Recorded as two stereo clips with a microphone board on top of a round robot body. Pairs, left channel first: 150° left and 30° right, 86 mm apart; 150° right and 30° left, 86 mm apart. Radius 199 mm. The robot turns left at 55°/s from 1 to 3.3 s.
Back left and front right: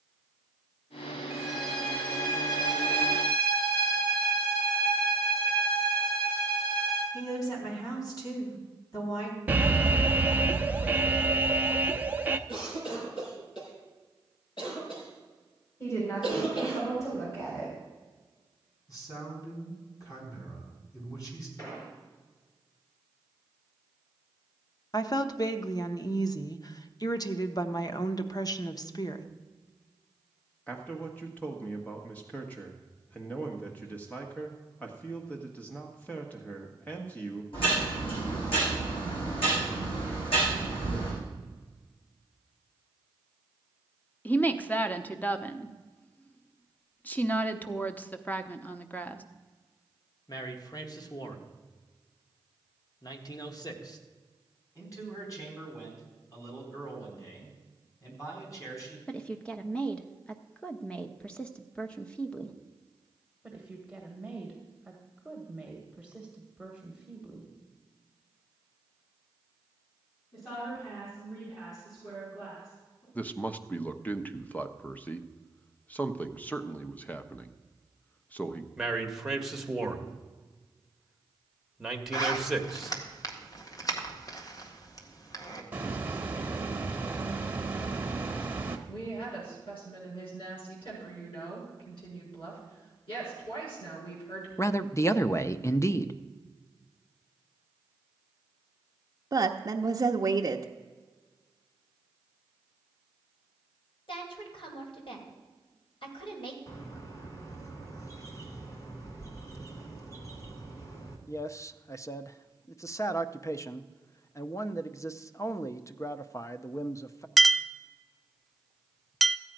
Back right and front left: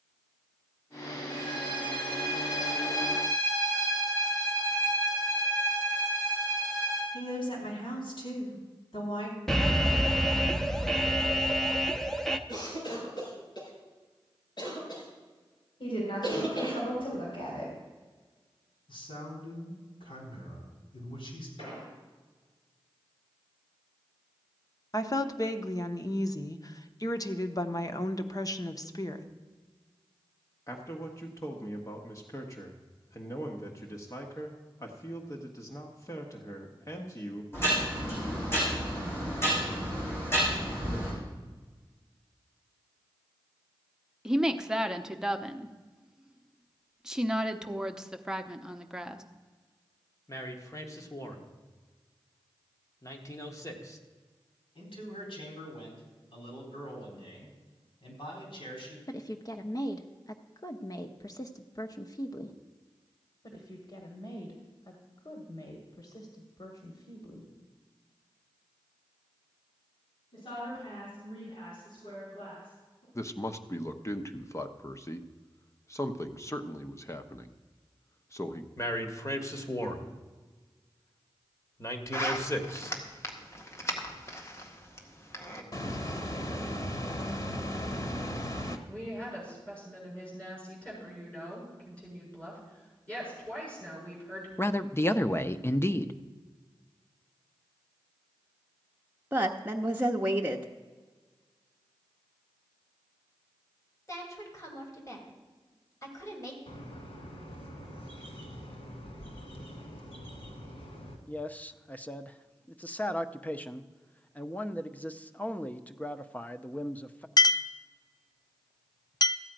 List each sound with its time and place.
1.3 s a violin: 100° right, 4 m; by 7.0 s 150° left, 4 m
7.1 s a woman speaking: 165° right, 4.5 m
9.5 s an alarm: 70° right, 1.0 m
12.5 s a cough: 175° left, 7 m
15.8 s a woman speaking: 155° right, 4 m
18.9 s a man speaking: 160° right, 4 m
21.6 s an explosion: 155° right, 4.5 m
24.9 s a woman speaking: 175° left, 1.1 m
30.7 s a man speaking: 150° right, 1.5 m
37.5 s ticking: 145° left, 6.5 m
44.2 s a woman speaking: 105° left, 1.1 m
50.3 s a man speaking: 170° left, 1.9 m
54.8 s a man speaking: 160° right, 4 m
59.1 s a woman speaking: 140° right, 1.0 m
63.4 s a woman speaking: 125° right, 1.8 m
70.3 s a woman speaking: 165° right, 5 m
73.2 s a man speaking: 155° right, 1.0 m
78.8 s a man speaking: 115° right, 1.7 m
82.1 s a zipper: 165° left, 1.9 m
85.7 s a hiss: 105° right, 1.2 m
88.9 s a woman speaking: 135° left, 7 m
94.6 s a man speaking: 175° left, 0.8 m
99.3 s a woman speaking: 25° right, 0.9 m
104.1 s a woman speaking: 160° left, 3 m
106.7 s a bird: 155° right, 1.4 m
111.3 s a man speaking: 150° left, 0.8 m
117.4 s a clink: 120° right, 0.5 m